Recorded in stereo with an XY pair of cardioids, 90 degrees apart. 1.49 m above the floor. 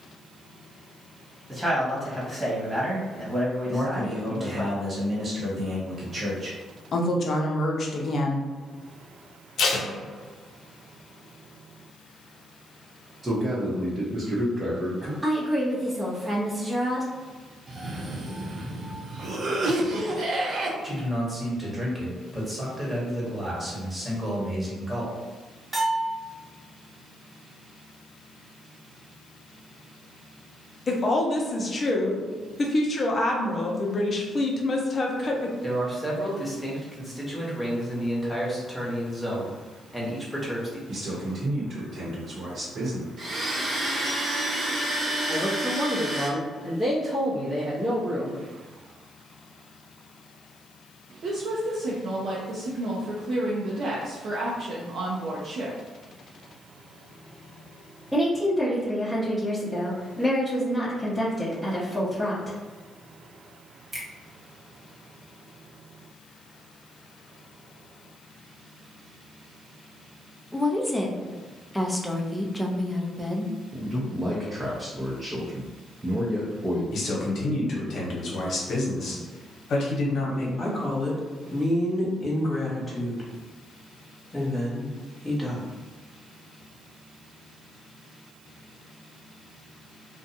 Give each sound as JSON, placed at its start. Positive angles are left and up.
{"t": 1.5, "sound": "a man speaking", "azimuth_deg": -15, "distance_m": 1.5}
{"t": 3.7, "sound": "a man speaking", "azimuth_deg": -35, "distance_m": 1.3}
{"t": 6.9, "sound": "a woman speaking", "azimuth_deg": 55, "distance_m": 0.6}
{"t": 9.6, "sound": "tape being pulled", "azimuth_deg": 70, "distance_m": 0.6}
{"t": 13.2, "sound": "a man speaking", "azimuth_deg": -35, "distance_m": 0.9}
{"t": 15.2, "sound": "a woman speaking", "azimuth_deg": -20, "distance_m": 0.8}
{"t": 17.7, "sound": "a cough", "azimuth_deg": -55, "distance_m": 0.7}
{"t": 20.8, "sound": "a man speaking", "azimuth_deg": -15, "distance_m": 1.3}
{"t": 25.7, "sound": "a bell", "azimuth_deg": -15, "distance_m": 1.5}
{"t": 30.9, "sound": "a woman speaking", "azimuth_deg": 40, "distance_m": 0.7}
{"t": 35.6, "sound": "a man speaking", "azimuth_deg": -5, "distance_m": 1.1}
{"t": 40.9, "sound": "a man speaking", "azimuth_deg": -65, "distance_m": 0.9}
{"t": 43.2, "sound": "a blender", "azimuth_deg": -50, "distance_m": 0.9}
{"t": 45.3, "sound": "a man speaking", "azimuth_deg": -20, "distance_m": 0.8}
{"t": 51.2, "sound": "a woman speaking", "azimuth_deg": -70, "distance_m": 0.6}
{"t": 58.1, "sound": "a woman speaking", "azimuth_deg": -5, "distance_m": 0.9}
{"t": 63.9, "sound": "a finger snap", "azimuth_deg": -25, "distance_m": 1.0}
{"t": 70.5, "sound": "a woman speaking", "azimuth_deg": 0, "distance_m": 0.6}
{"t": 73.7, "sound": "a man speaking", "azimuth_deg": -20, "distance_m": 0.7}
{"t": 76.9, "sound": "a man speaking", "azimuth_deg": 60, "distance_m": 1.0}
{"t": 80.6, "sound": "a woman speaking", "azimuth_deg": 0, "distance_m": 1.2}